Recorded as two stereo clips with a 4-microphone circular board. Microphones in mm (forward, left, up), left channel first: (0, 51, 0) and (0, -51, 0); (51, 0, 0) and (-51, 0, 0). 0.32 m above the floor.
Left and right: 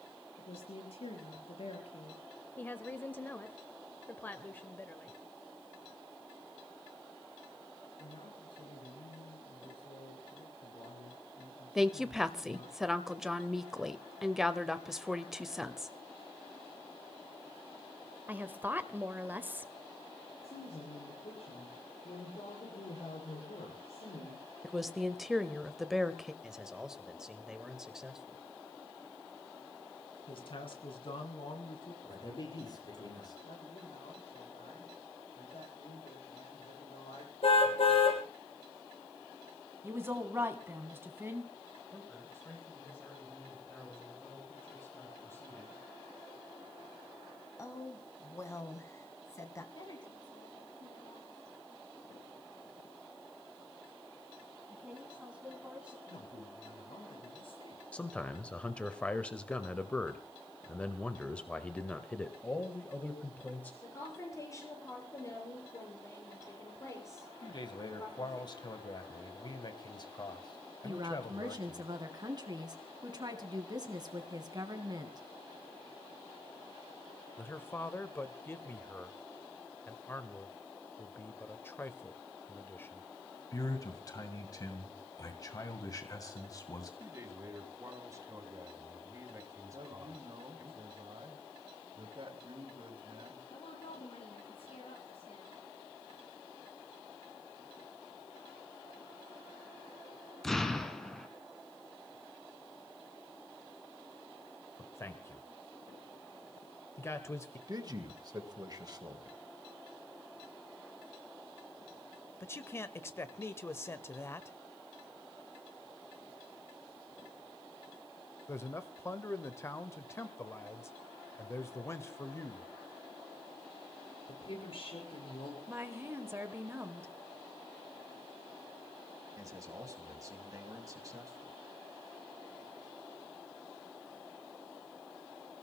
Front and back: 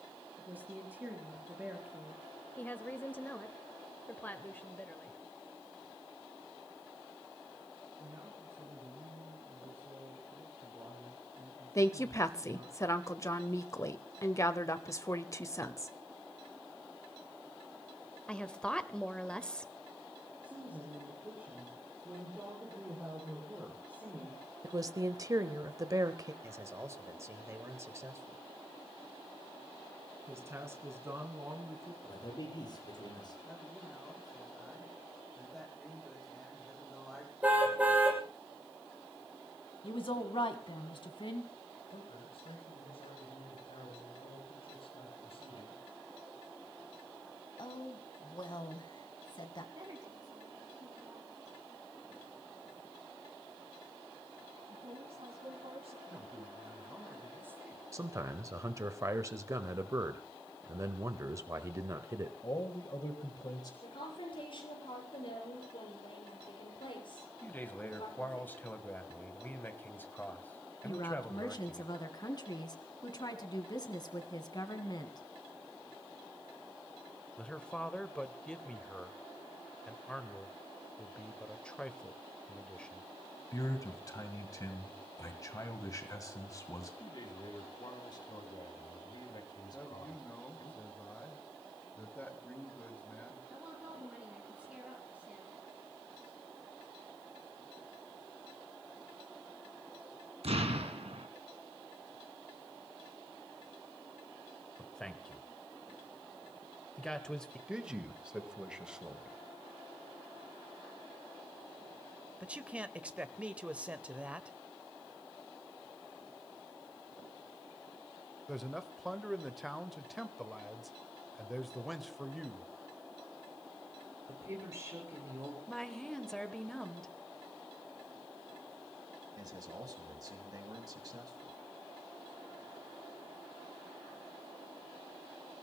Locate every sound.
0.4 s a woman speaking: 105° left, 5 m
2.6 s a woman speaking: 45° left, 0.9 m
8.0 s a man speaking: 120° left, 7.5 m
11.8 s a woman speaking: 5° right, 1.0 m
18.3 s a woman speaking: 65° right, 1.0 m
20.4 s a woman speaking: 105° left, 8.5 m
24.6 s a woman speaking: 175° right, 1.0 m
26.4 s a man speaking: 170° right, 1.6 m
30.3 s a man speaking: 115° left, 3 m
32.0 s a man speaking: 45° left, 8 m
33.4 s a man speaking: 85° left, 10 m
37.4 s a car horn: 105° left, 6 m
39.8 s a woman speaking: 25° right, 2.5 m
41.9 s a man speaking: 20° left, 9.5 m
47.6 s a woman speaking: 35° left, 2.5 m
49.8 s a woman speaking: 130° left, 7.5 m
54.7 s a woman speaking: 165° right, 3 m
56.1 s a man speaking: 115° left, 6.5 m
57.9 s a man speaking: 160° left, 1.1 m
62.4 s a man speaking: 25° left, 1.8 m
63.8 s a woman speaking: 30° left, 7.5 m
67.4 s a man speaking: 65° left, 1.8 m
70.8 s a woman speaking: 45° right, 2.5 m
77.4 s a man speaking: 65° left, 0.9 m
83.5 s a man speaking: 45° left, 2.0 m
87.0 s a man speaking: 35° right, 3 m
89.7 s a man speaking: 70° right, 2.5 m
93.5 s a woman speaking: 105° left, 6 m
100.4 s an explosion: 175° left, 1.7 m
104.8 s a man speaking: 75° left, 1.3 m
107.7 s a man speaking: 105° right, 1.8 m
112.4 s a man speaking: 115° left, 1.0 m
118.5 s a man speaking: 90° left, 1.0 m
124.3 s a woman speaking: 115° left, 6.5 m
125.7 s a woman speaking: 75° right, 1.4 m
129.4 s a man speaking: 140° right, 2.5 m